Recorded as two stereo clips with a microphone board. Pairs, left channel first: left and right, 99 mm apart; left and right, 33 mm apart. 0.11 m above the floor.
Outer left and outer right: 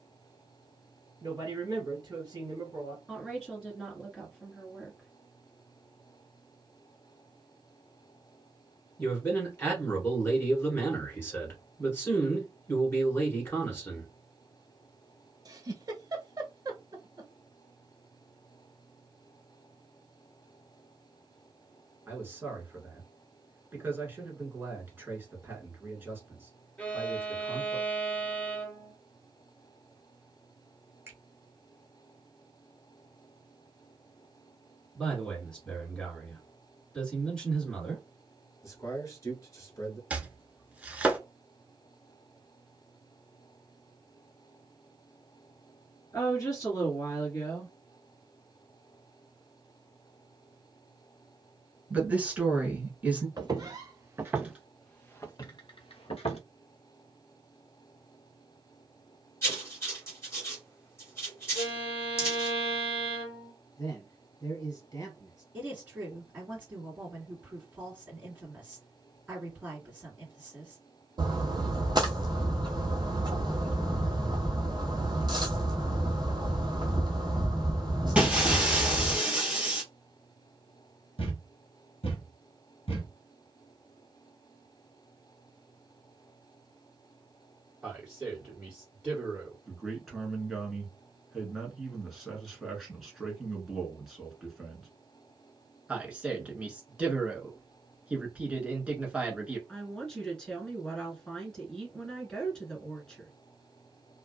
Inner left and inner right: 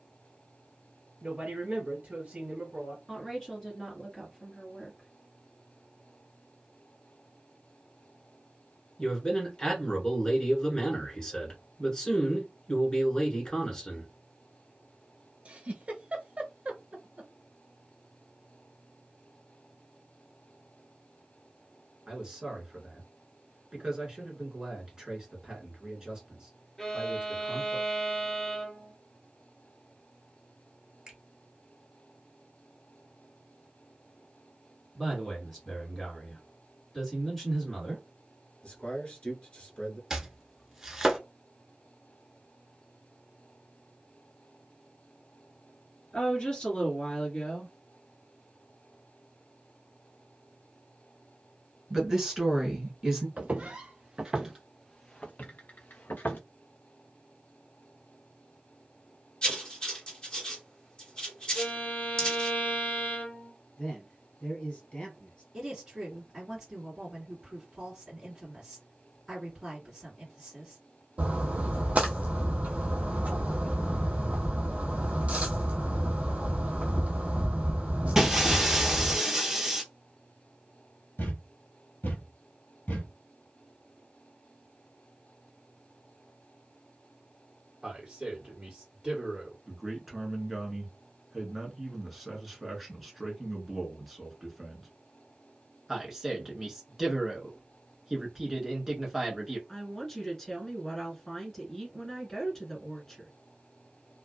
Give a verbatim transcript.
Nobody remembered to have seen them abroad. Aunt Rachel did not look up from her work. You have been an admirable lady of the manor, he said, but soon you will be Lady Coniston. I was sorry for that, because I should have been glad to trace the patent readjustments by which the conflict... By the way, Miss Berengaria, does he mention his mother? The squire stooped to spread the... Oh, just a little while ago. But this story isn't... Then, there is dampness. It is true. I once knew a woman who proved false and infamous. I replied with some emphasis. I said, Miss Devereux. The great Tarmangani had not even the satisfaction of striking a blow in self-defense. I said, Miss Devereux. He repeated in dignified rebuke. I want you to tell me what I'll find to eat when I go to the orchard.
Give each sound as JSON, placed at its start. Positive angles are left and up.
{"t": 1.2, "sound": "a man speaking", "side_deg": -35, "distance_m": 1.7}
{"t": 3.1, "sound": "a woman speaking", "side_deg": -5, "distance_m": 1.4}
{"t": 9.0, "sound": "a man speaking", "side_deg": 25, "distance_m": 1.3}
{"t": 15.4, "sound": "a giggle", "side_deg": -40, "distance_m": 0.9}
{"t": 22.1, "sound": "a man speaking", "side_deg": -20, "distance_m": 1.4}
{"t": 26.8, "sound": "a violin", "side_deg": 15, "distance_m": 0.7}
{"t": 31.1, "sound": "a finger snap", "side_deg": -20, "distance_m": 1.0}
{"t": 35.0, "sound": "a man speaking", "side_deg": 10, "distance_m": 1.9}
{"t": 38.6, "sound": "a man speaking", "side_deg": 35, "distance_m": 1.3}
{"t": 40.1, "sound": "chopping", "side_deg": -15, "distance_m": 0.6}
{"t": 46.1, "sound": "a woman speaking", "side_deg": 35, "distance_m": 1.7}
{"t": 51.9, "sound": "a woman speaking", "side_deg": -15, "distance_m": 1.2}
{"t": 53.4, "sound": "footsteps", "side_deg": -40, "distance_m": 1.2}
{"t": 59.4, "sound": "writing", "side_deg": 25, "distance_m": 2.0}
{"t": 61.5, "sound": "a violin", "side_deg": 70, "distance_m": 0.7}
{"t": 63.8, "sound": "a man speaking", "side_deg": 35, "distance_m": 1.7}
{"t": 65.5, "sound": "a woman speaking", "side_deg": -15, "distance_m": 1.7}
{"t": 71.2, "sound": "a splash", "side_deg": -45, "distance_m": 0.9}
{"t": 78.2, "sound": "breaking glass", "side_deg": -10, "distance_m": 1.2}
{"t": 81.2, "sound": "a thud", "side_deg": 65, "distance_m": 0.9}
{"t": 87.8, "sound": "a man speaking", "side_deg": -15, "distance_m": 1.6}
{"t": 89.7, "sound": "a man speaking", "side_deg": 0, "distance_m": 1.1}
{"t": 95.9, "sound": "a man speaking", "side_deg": -10, "distance_m": 1.1}
{"t": 99.7, "sound": "a woman speaking", "side_deg": 5, "distance_m": 1.5}